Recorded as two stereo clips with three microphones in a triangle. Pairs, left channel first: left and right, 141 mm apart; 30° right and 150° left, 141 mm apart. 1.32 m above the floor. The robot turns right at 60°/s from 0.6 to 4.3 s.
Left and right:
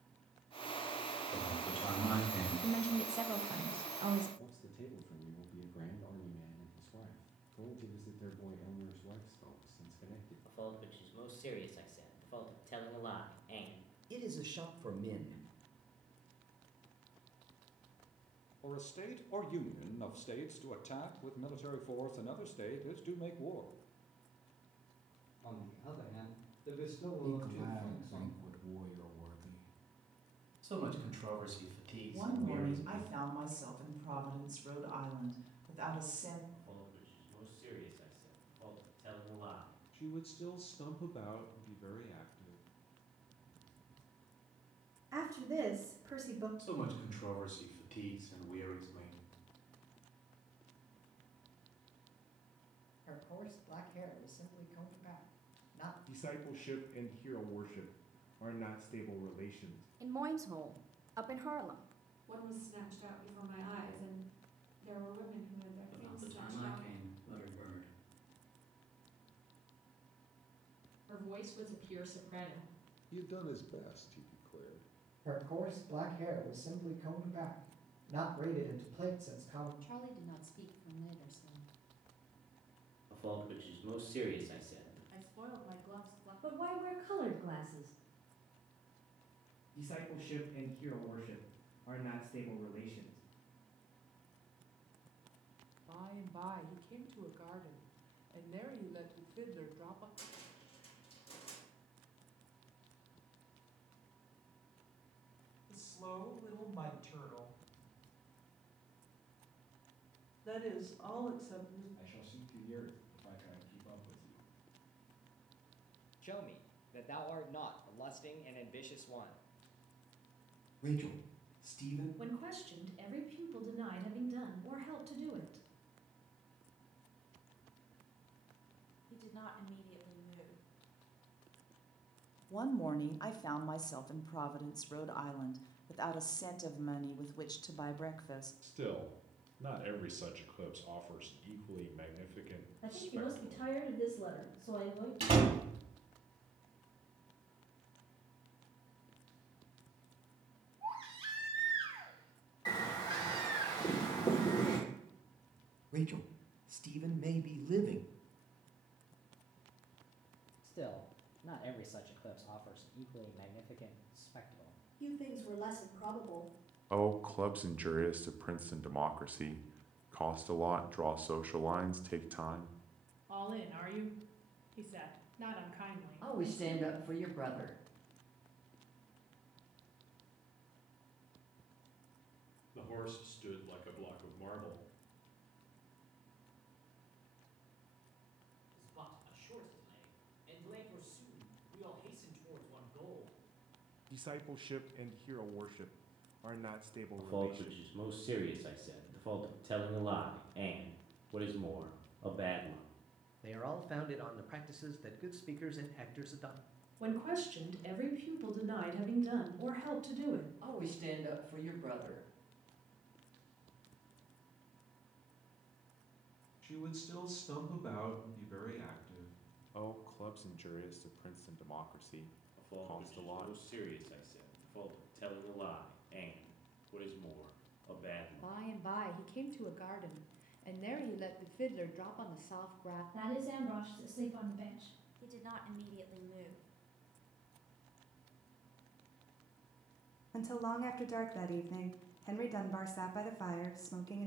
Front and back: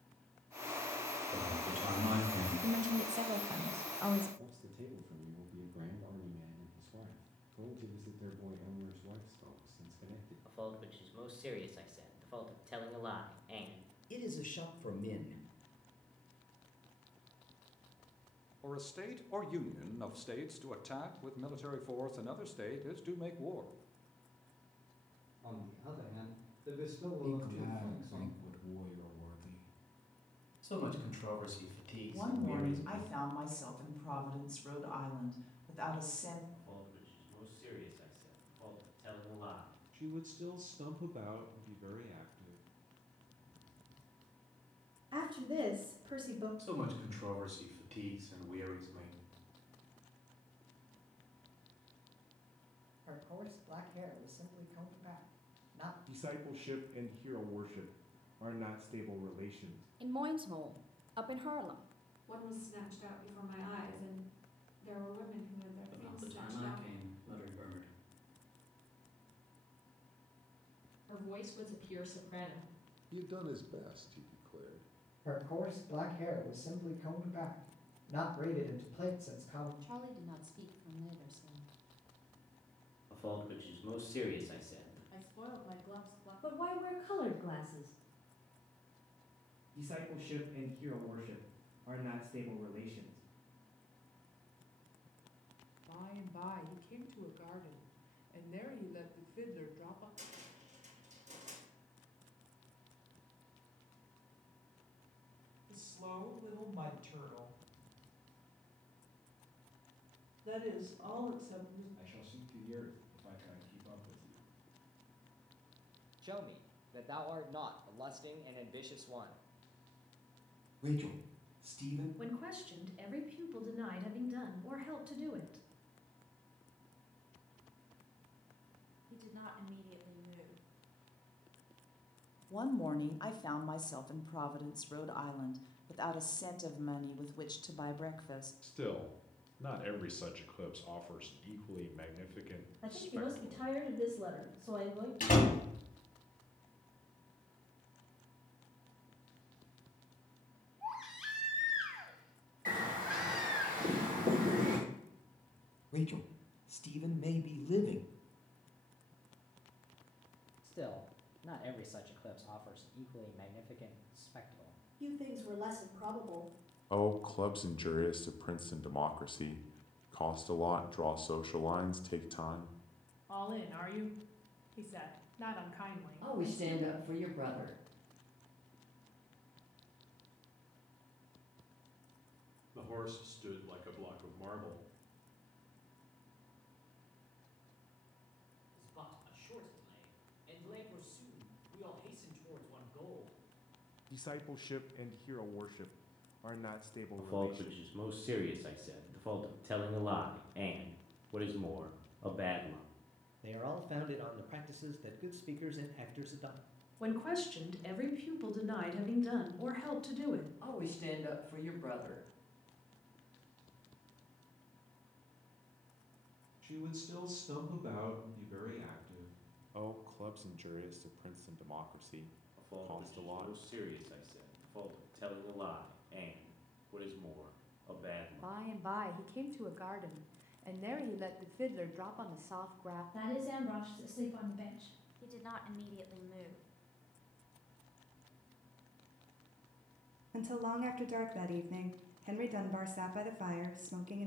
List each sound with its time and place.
1.3 s a man speaking: 110° left, 2.5 m; by 2.5 s 175° right, 2.5 m
2.6 s a woman speaking: 155° left, 0.7 m; by 4.3 s 105° right, 0.7 m
4.4 s a man speaking: 120° left, 0.9 m
10.4 s a man speaking: 65° left, 1.3 m
14.1 s a man speaking: 30° right, 1.2 m
18.6 s a man speaking: 60° left, 0.8 m
25.4 s a man speaking: 85° left, 3 m
27.2 s a man speaking: 25° right, 1.2 m
30.6 s a man speaking: 60° right, 2.5 m
32.1 s a woman speaking: 115° right, 1.8 m
36.5 s a man speaking: 105° right, 3.5 m
39.9 s a man speaking: 135° left, 0.7 m
45.1 s a woman speaking: 155° right, 1.7 m
46.6 s a man speaking: 115° left, 2.5 m
53.1 s a man speaking: 105° left, 1.3 m
56.1 s a man speaking: 110° left, 0.7 m
60.0 s a woman speaking: 155° right, 0.7 m
62.3 s a woman speaking: 65° right, 4 m
65.9 s a man speaking: 100° left, 3 m
71.1 s a woman speaking: 65° right, 4 m
73.1 s a man speaking: 110° left, 0.8 m
75.2 s a man speaking: 60° right, 3.5 m
79.8 s a woman speaking: 90° left, 1.3 m
83.1 s a man speaking: 100° right, 2.5 m
85.1 s a woman speaking: 85° right, 1.3 m
86.4 s a woman speaking: 75° right, 1.0 m
89.8 s a man speaking: 110° left, 1.5 m
95.9 s a woman speaking: 35° right, 1.2 m
100.2 s a cupboard door: 130° left, 1.2 m
105.7 s a woman speaking: 160° left, 2 m
110.5 s a woman speaking: 170° left, 1.8 m
112.0 s a man speaking: 125° left, 3 m
116.2 s a man speaking: 95° left, 0.8 m
120.8 s a man speaking: 105° left, 1.6 m
122.2 s a woman speaking: 130° right, 1.8 m
129.1 s a woman speaking: 130° left, 1.7 m
132.5 s a woman speaking: 25° left, 0.6 m
138.6 s a man speaking: 110° right, 1.3 m
142.8 s a woman speaking: 75° left, 1.6 m
145.2 s a door slam: 50° right, 2 m
150.8 s a baby crying: 125° right, 1.3 m
152.7 s a bird: 150° left, 2.5 m
155.9 s a man speaking: 75° right, 1.0 m
160.6 s a man speaking: 40° left, 0.6 m
165.0 s a woman speaking: 110° left, 2.5 m
166.9 s a man speaking: 20° right, 0.6 m
173.3 s a woman speaking: 100° right, 1.4 m
176.2 s a woman speaking: 170° left, 1.2 m
182.7 s a man speaking: 85° left, 1.5 m
188.8 s a man speaking: 80° right, 3.5 m
194.1 s a man speaking: 65° right, 0.5 m
197.2 s a man speaking: 135° right, 0.9 m
203.4 s a man speaking: 175° right, 0.8 m
207.0 s a woman speaking: 115° right, 1.6 m
210.6 s a woman speaking: 105° right, 2 m
216.6 s a man speaking: 165° left, 1.5 m
219.7 s a man speaking: 120° left, 0.6 m
222.6 s a man speaking: 90° left, 1.3 m
228.4 s a woman speaking: 80° left, 0.8 m
233.1 s a woman speaking: 115° right, 1.6 m
235.2 s a woman speaking: 110° right, 1.1 m
240.3 s a woman speaking: 150° left, 0.8 m